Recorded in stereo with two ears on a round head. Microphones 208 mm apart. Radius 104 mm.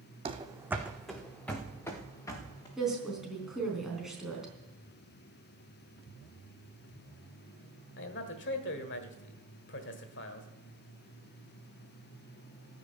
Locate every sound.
0.2 s running footsteps: 25° right (ahead or behind), 1.0 m; by 2.7 s 15° left (ahead or behind), 3 m
2.8 s a woman speaking: centre (ahead or behind), 4 m
8.0 s a man speaking: 55° left (ahead or behind), 1.6 m